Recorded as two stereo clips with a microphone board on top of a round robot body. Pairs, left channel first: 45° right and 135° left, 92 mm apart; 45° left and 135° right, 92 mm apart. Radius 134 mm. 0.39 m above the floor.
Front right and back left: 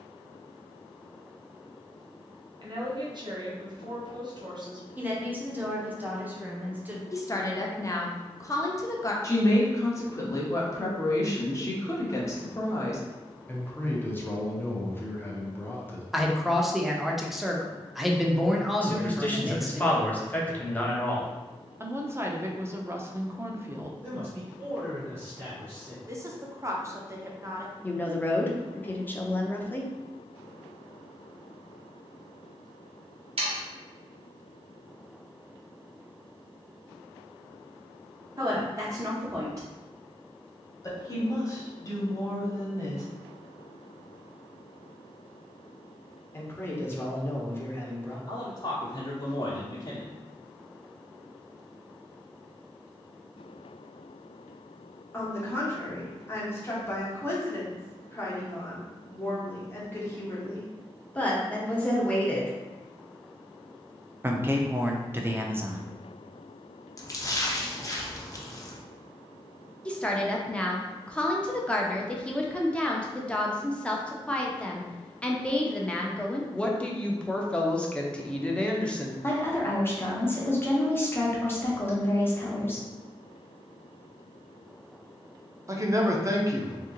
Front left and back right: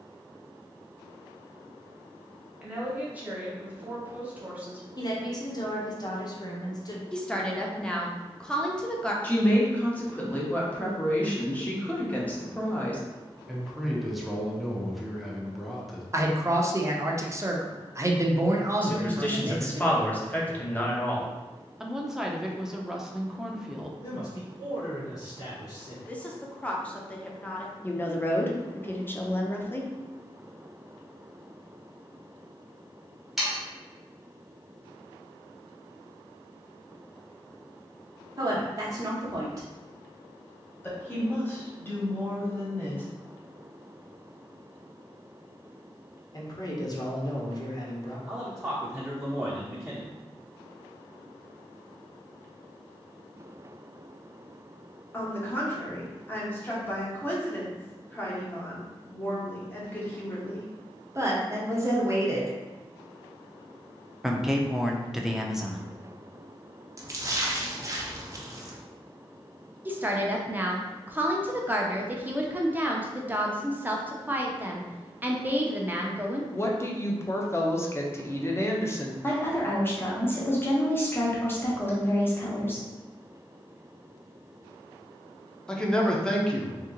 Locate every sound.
2.6 s a woman speaking: 155° left, 1.5 m
5.0 s a woman speaking: 70° left, 1.1 m
7.1 s a woman speaking: 30° right, 1.0 m
9.2 s a woman speaking: 20° right, 1.2 m
13.5 s a man speaking: 45° right, 1.2 m
16.1 s a man speaking: 140° right, 0.9 m
18.8 s a man speaking: straight ahead, 1.2 m
21.8 s a woman speaking: 150° left, 0.8 m
24.0 s a man speaking: 80° left, 2.0 m
26.1 s a woman speaking: 110° left, 0.9 m
27.8 s a woman speaking: 5° left, 0.8 m
33.4 s sawing: 140° left, 1.3 m
38.4 s a woman speaking: straight behind, 1.1 m
40.8 s a woman speaking: 15° right, 1.8 m
46.3 s a man speaking: 15° left, 1.2 m
48.3 s a man speaking: 55° right, 1.3 m
55.1 s a woman speaking: 5° right, 1.6 m
61.1 s a woman speaking: 105° right, 1.4 m
64.2 s a man speaking: 145° left, 0.8 m
67.0 s a splash: 85° right, 0.9 m
69.8 s a woman speaking: 100° right, 0.9 m
76.5 s a woman speaking: 20° left, 0.9 m
79.2 s a woman speaking: straight ahead, 1.3 m
85.7 s a man speaking: 120° left, 0.9 m